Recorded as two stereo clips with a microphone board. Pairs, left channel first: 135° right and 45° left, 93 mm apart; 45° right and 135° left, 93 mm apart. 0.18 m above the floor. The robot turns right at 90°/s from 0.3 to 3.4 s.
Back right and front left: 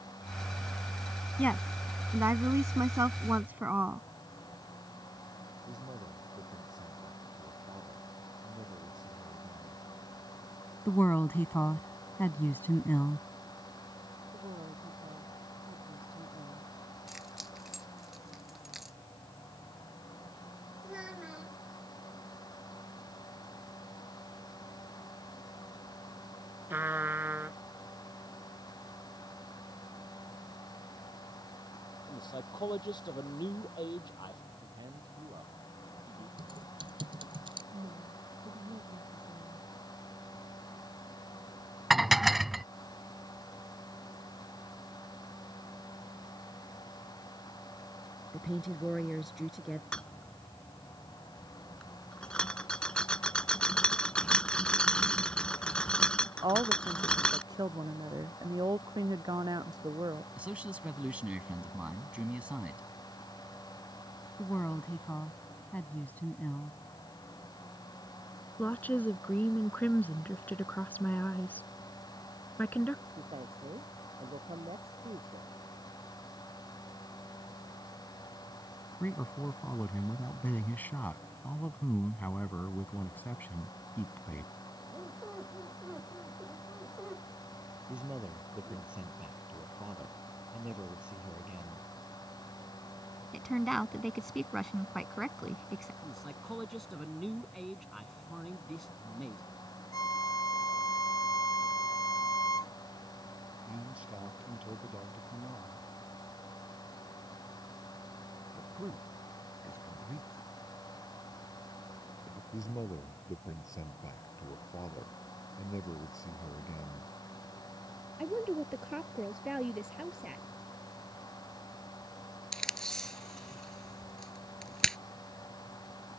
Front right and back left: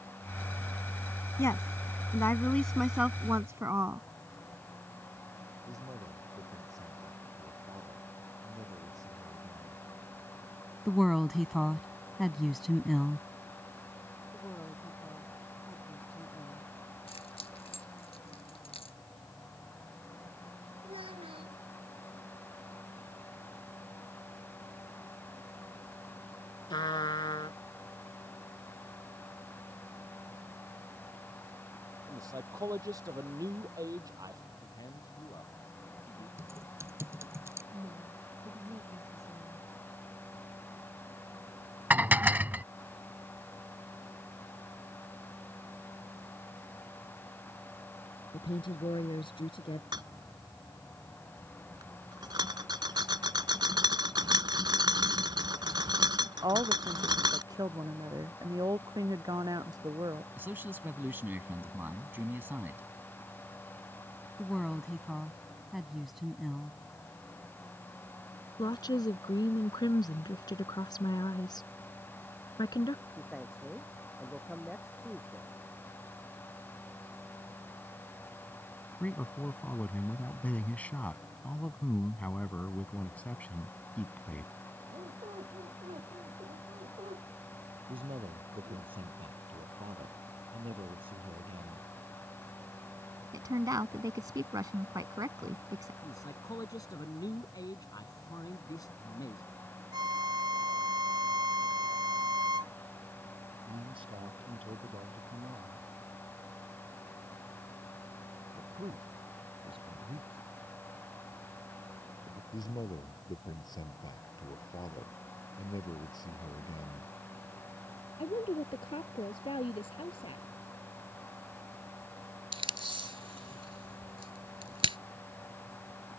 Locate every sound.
1.4 s a woman speaking: 80° right; by 4.0 s 100° left
5.7 s a man speaking: 85° left
10.8 s a woman speaking: 135° right
14.3 s a woman speaking: 30° left
17.1 s keys jangling: 40° right
20.8 s a child speaking: 125° left
26.7 s a trumpet: 20° right
32.1 s a man speaking: 175° right
34.6 s a man speaking: 5° left
36.4 s typing on a keyboard: 75° left
37.7 s a woman speaking: 80° left
41.9 s dishes clattering: 130° left
48.3 s a woman speaking: 45° right
49.9 s a rattle: 150° left
56.4 s a woman speaking: 90° left
60.3 s a man speaking: 105° left
64.4 s a woman speaking: 140° right
68.6 s a woman speaking: 70° right
73.2 s a man speaking: 50° left
79.0 s a man speaking: 95° right
84.9 s a squeak: 125° left
87.9 s a man speaking: 125° left
93.3 s a woman speaking: 140° left
96.0 s a man speaking: 50° right
99.9 s a violin: straight behind
103.7 s a man speaking: 120° left
108.5 s a man speaking: 110° left
112.5 s a man speaking: 85° right
118.2 s a woman speaking: 35° right
122.5 s tape being pulled: 140° left